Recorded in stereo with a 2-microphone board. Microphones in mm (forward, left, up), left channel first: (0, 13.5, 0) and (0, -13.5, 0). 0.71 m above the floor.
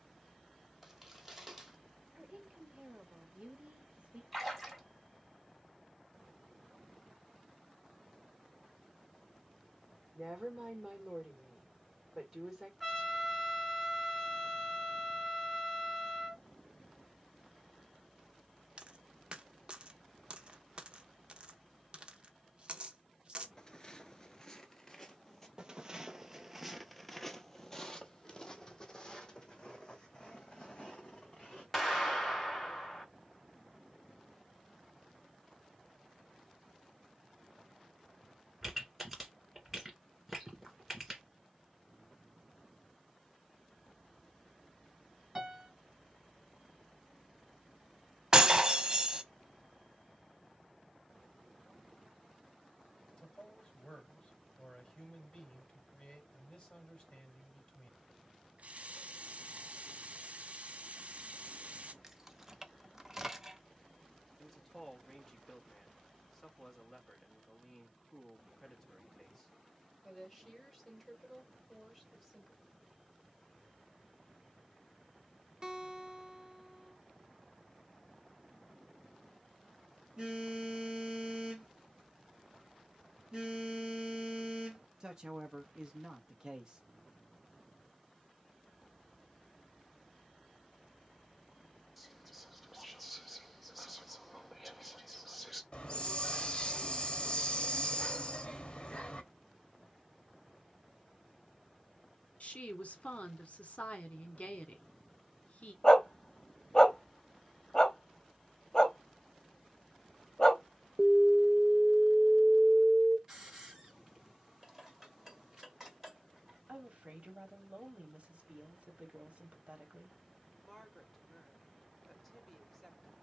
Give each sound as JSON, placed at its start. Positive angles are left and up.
{"t": 0.8, "sound": "footsteps", "side_deg": -10, "distance_m": 1.4}
{"t": 2.1, "sound": "a woman speaking", "side_deg": -50, "distance_m": 1.2}
{"t": 4.3, "sound": "a splash", "side_deg": 0, "distance_m": 2.5}
{"t": 10.1, "sound": "a woman speaking", "side_deg": -10, "distance_m": 1.7}
{"t": 12.8, "sound": "a trumpet", "side_deg": 0, "distance_m": 2.0}
{"t": 18.8, "sound": "a dropped coin", "side_deg": -35, "distance_m": 0.8}
{"t": 23.6, "sound": "footsteps", "side_deg": 30, "distance_m": 0.7}
{"t": 25.6, "sound": "footsteps", "side_deg": -25, "distance_m": 0.8}
{"t": 31.7, "sound": "a clap", "side_deg": -5, "distance_m": 2.5}
{"t": 38.6, "sound": "a pop", "side_deg": -5, "distance_m": 1.6}
{"t": 45.4, "sound": "a piano", "side_deg": -15, "distance_m": 1.5}
{"t": 48.3, "sound": "breaking glass", "side_deg": -20, "distance_m": 0.6}
{"t": 53.2, "sound": "a man speaking", "side_deg": 25, "distance_m": 3.0}
{"t": 58.6, "sound": "a running tap", "side_deg": -60, "distance_m": 0.6}
{"t": 62.0, "sound": "keys jangling", "side_deg": -20, "distance_m": 0.6}
{"t": 64.4, "sound": "a man speaking", "side_deg": 0, "distance_m": 1.2}
{"t": 70.0, "sound": "a woman speaking", "side_deg": 0, "distance_m": 2.5}
{"t": 75.6, "sound": "a guitar", "side_deg": -30, "distance_m": 0.9}
{"t": 80.2, "sound": "a phone buzzing", "side_deg": -30, "distance_m": 1.9}
{"t": 85.0, "sound": "a man speaking", "side_deg": -25, "distance_m": 0.8}
{"t": 92.0, "sound": "whispering", "side_deg": -5, "distance_m": 0.8}
{"t": 95.7, "sound": "a hiss", "side_deg": 35, "distance_m": 0.9}
{"t": 102.4, "sound": "a woman speaking", "side_deg": 50, "distance_m": 1.5}
{"t": 105.8, "sound": "a dog barking", "side_deg": 25, "distance_m": 1.0}
{"t": 111.0, "sound": "an alarm", "side_deg": -25, "distance_m": 0.7}
{"t": 113.3, "sound": "a hiss", "side_deg": -20, "distance_m": 1.9}
{"t": 114.6, "sound": "dishes clattering", "side_deg": -15, "distance_m": 2.0}
{"t": 116.7, "sound": "a woman speaking", "side_deg": -50, "distance_m": 1.7}
{"t": 120.6, "sound": "a woman speaking", "side_deg": 0, "distance_m": 1.4}